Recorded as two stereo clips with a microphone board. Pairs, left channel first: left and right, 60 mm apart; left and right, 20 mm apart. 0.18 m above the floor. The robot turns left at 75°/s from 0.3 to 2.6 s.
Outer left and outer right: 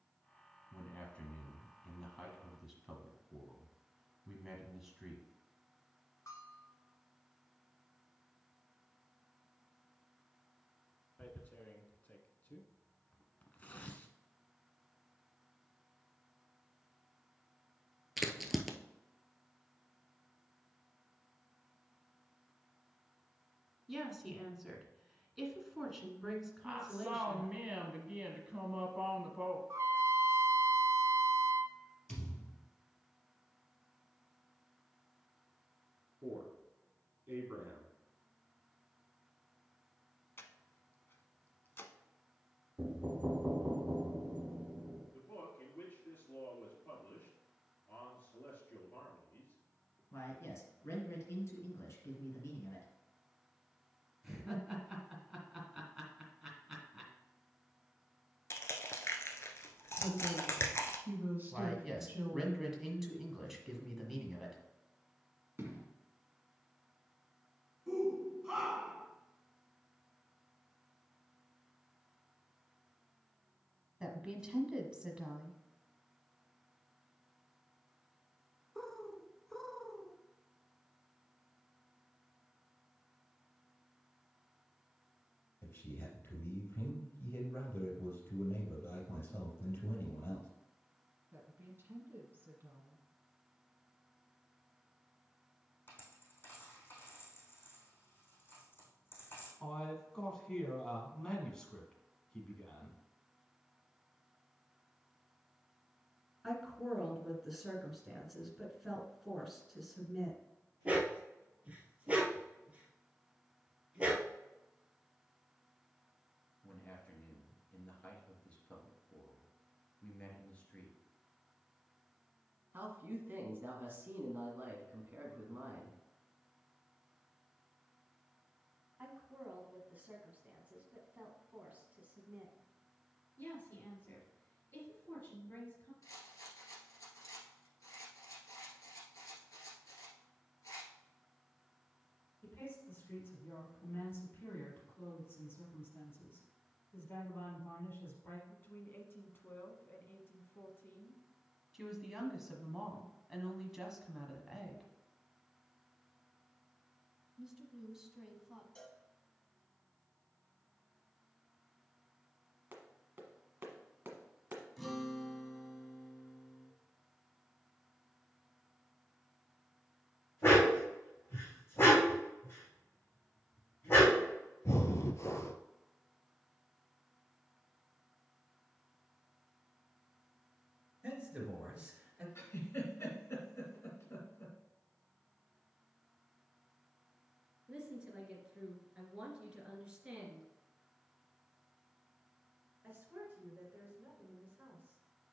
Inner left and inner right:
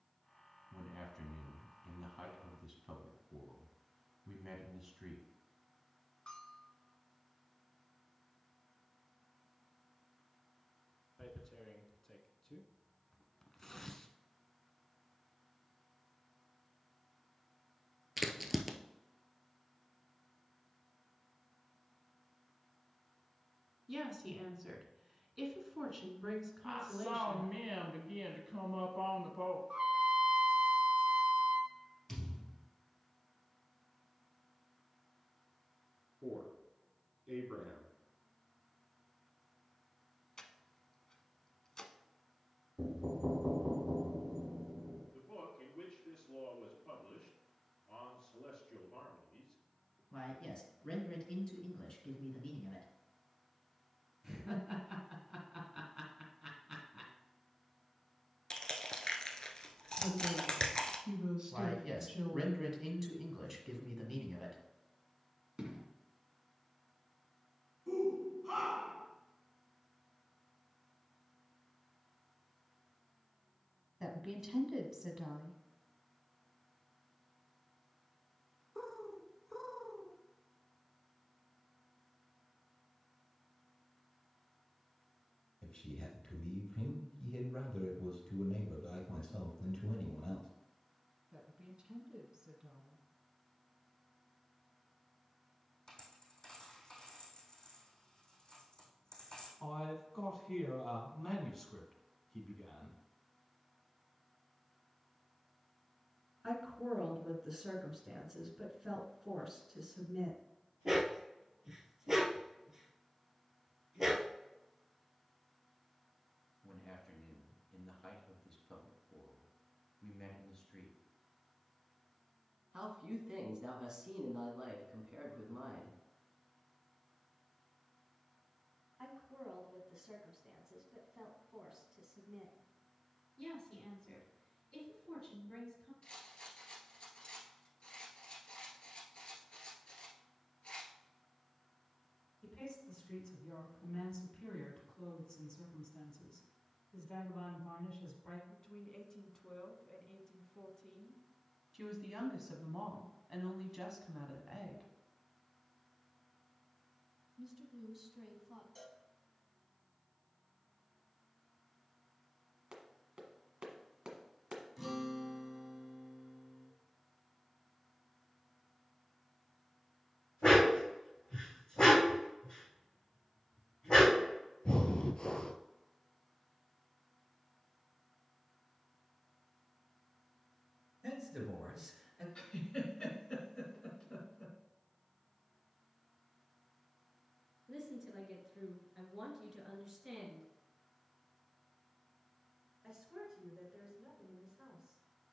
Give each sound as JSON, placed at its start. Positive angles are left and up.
{"t": 0.7, "sound": "a man speaking", "side_deg": 15, "distance_m": 1.1}
{"t": 6.3, "sound": "a bell", "side_deg": 65, "distance_m": 1.3}
{"t": 11.2, "sound": "tearing paper", "side_deg": 30, "distance_m": 0.8}
{"t": 18.2, "sound": "a crack", "side_deg": 0, "distance_m": 0.7}
{"t": 23.9, "sound": "a woman speaking", "side_deg": -5, "distance_m": 1.6}
{"t": 26.6, "sound": "a woman speaking", "side_deg": -20, "distance_m": 1.5}
{"t": 29.7, "sound": "a trumpet", "side_deg": -60, "distance_m": 0.5}
{"t": 32.1, "sound": "a thud", "side_deg": 20, "distance_m": 2.5}
{"t": 36.2, "sound": "a man speaking", "side_deg": -40, "distance_m": 1.9}
{"t": 40.4, "sound": "breathing", "side_deg": 45, "distance_m": 0.6}
{"t": 42.8, "sound": "knocking", "side_deg": -30, "distance_m": 0.8}
{"t": 45.1, "sound": "a man speaking", "side_deg": 35, "distance_m": 3.0}
{"t": 50.1, "sound": "a man speaking", "side_deg": 55, "distance_m": 2.5}
{"t": 54.2, "sound": "laughter", "side_deg": -5, "distance_m": 2.5}
{"t": 58.5, "sound": "crushing", "side_deg": 50, "distance_m": 0.9}
{"t": 60.0, "sound": "a woman speaking", "side_deg": -40, "distance_m": 1.8}
{"t": 61.5, "sound": "a man speaking", "side_deg": -5, "distance_m": 1.6}
{"t": 65.6, "sound": "an explosion", "side_deg": -40, "distance_m": 1.7}
{"t": 67.9, "sound": "a shout", "side_deg": -10, "distance_m": 1.2}
{"t": 74.0, "sound": "a woman speaking", "side_deg": -15, "distance_m": 1.2}
{"t": 78.8, "sound": "a bird", "side_deg": 5, "distance_m": 0.6}
{"t": 85.6, "sound": "a man speaking", "side_deg": 40, "distance_m": 3.5}
{"t": 91.3, "sound": "a woman speaking", "side_deg": -45, "distance_m": 1.4}
{"t": 95.9, "sound": "a dropped coin", "side_deg": 40, "distance_m": 3.5}
{"t": 99.6, "sound": "a man speaking", "side_deg": 10, "distance_m": 1.9}
{"t": 106.4, "sound": "a woman speaking", "side_deg": -5, "distance_m": 1.9}
{"t": 110.8, "sound": "a dog barking", "side_deg": -25, "distance_m": 1.3}
{"t": 116.6, "sound": "a man speaking", "side_deg": 25, "distance_m": 2.5}
{"t": 122.7, "sound": "a man speaking", "side_deg": -35, "distance_m": 1.8}
{"t": 129.0, "sound": "a woman speaking", "side_deg": -30, "distance_m": 1.7}
{"t": 133.4, "sound": "a woman speaking", "side_deg": 35, "distance_m": 3.5}
{"t": 136.0, "sound": "a rattle", "side_deg": 70, "distance_m": 1.8}
{"t": 142.4, "sound": "a woman speaking", "side_deg": 45, "distance_m": 3.5}
{"t": 148.5, "sound": "a woman speaking", "side_deg": 40, "distance_m": 1.2}
{"t": 151.7, "sound": "a woman speaking", "side_deg": -5, "distance_m": 1.3}
{"t": 157.4, "sound": "a woman speaking", "side_deg": -10, "distance_m": 1.1}
{"t": 158.8, "sound": "a cowbell", "side_deg": 15, "distance_m": 1.6}
{"t": 162.7, "sound": "a clap", "side_deg": -40, "distance_m": 1.3}
{"t": 164.8, "sound": "a guitar", "side_deg": 0, "distance_m": 0.9}
{"t": 170.4, "sound": "a dog barking", "side_deg": 45, "distance_m": 3.5}
{"t": 174.7, "sound": "breathing", "side_deg": 55, "distance_m": 0.6}
{"t": 181.0, "sound": "a man speaking", "side_deg": -15, "distance_m": 3.0}
{"t": 182.3, "sound": "a giggle", "side_deg": 50, "distance_m": 2.5}
{"t": 187.7, "sound": "a woman speaking", "side_deg": -15, "distance_m": 2.5}
{"t": 192.8, "sound": "a woman speaking", "side_deg": -35, "distance_m": 2.5}